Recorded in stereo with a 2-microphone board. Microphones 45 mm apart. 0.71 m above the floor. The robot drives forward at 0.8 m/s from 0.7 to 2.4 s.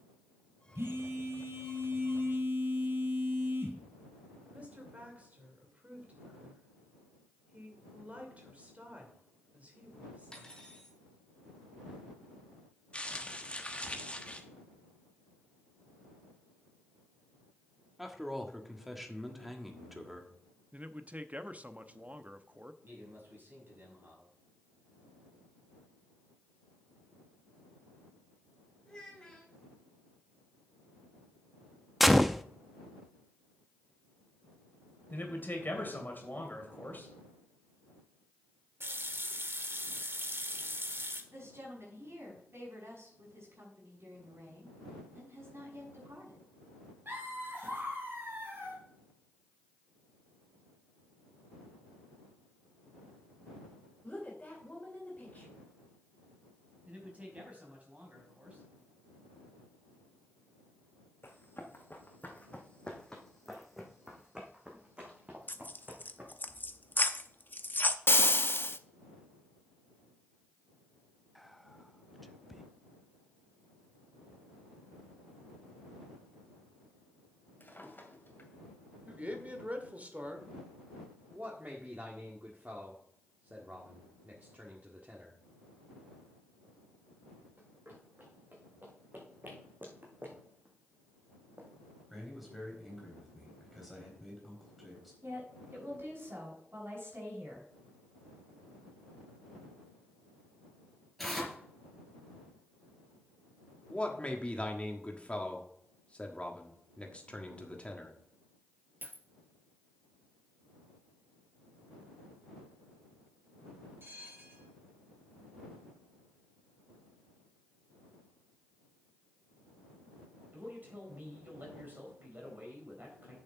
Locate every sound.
0.8 s a phone buzzing: 80° right, 2.5 m; by 3.8 s 65° right (ahead or behind), 2.5 m
4.5 s a woman speaking: 35° right (ahead or behind), 2.5 m
10.3 s cutlery clinking: 15° left (ahead or behind), 2.5 m
12.9 s crumpling: 25° left (ahead or behind), 1.2 m
18.0 s a man speaking: 5° right (ahead or behind), 1.5 m
20.7 s a man speaking: 35° right (ahead or behind), 0.7 m
22.8 s a man speaking: 50° right (ahead or behind), 5.5 m
28.9 s a child speaking: 10° left (ahead or behind), 4.5 m
32.0 s a gunshot: 5° right (ahead or behind), 0.6 m
35.1 s a man speaking: 45° left (ahead or behind), 2.5 m
38.8 s a running tap: 60° right (ahead or behind), 1.3 m
41.3 s a woman speaking: 65° right (ahead or behind), 5 m
47.0 s laughter: 55° right (ahead or behind), 3 m
54.0 s a woman speaking: 35° left (ahead or behind), 3 m
56.9 s a man speaking: 30° right (ahead or behind), 4.5 m
61.2 s running footsteps: 60° left (ahead or behind), 3 m; by 66.3 s 40° right (ahead or behind), 4.5 m
65.5 s tearing paper: 45° left (ahead or behind), 0.7 m
68.1 s frying: 55° left (ahead or behind), 0.6 m
71.3 s whispering: centre (ahead or behind), 0.6 m
77.6 s a drawer: 45° left (ahead or behind), 2.5 m
79.1 s a man speaking: 35° right (ahead or behind), 1.8 m
81.3 s a man speaking: 40° right (ahead or behind), 1.6 m
87.6 s running footsteps: 45° right (ahead or behind), 5 m
92.1 s a man speaking: centre (ahead or behind), 3.5 m
95.2 s a woman speaking: 55° right (ahead or behind), 6 m
101.2 s tearing paper: centre (ahead or behind), 4 m
103.9 s a man speaking: 25° left (ahead or behind), 1.5 m
109.0 s a dropped coin: 40° right (ahead or behind), 1.5 m
114.0 s a bell: 55° right (ahead or behind), 4 m
120.5 s a man speaking: 45° right (ahead or behind), 4.5 m